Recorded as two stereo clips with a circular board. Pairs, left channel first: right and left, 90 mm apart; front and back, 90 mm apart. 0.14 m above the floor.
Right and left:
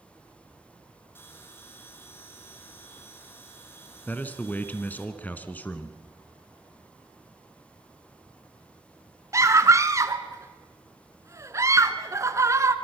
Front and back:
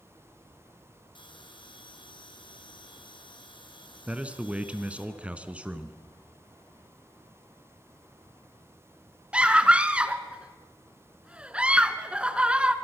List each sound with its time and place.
1.1 s a bell: 25° right, 2.5 m
4.1 s a man speaking: 125° right, 1.2 m
9.3 s a scream: 110° left, 1.3 m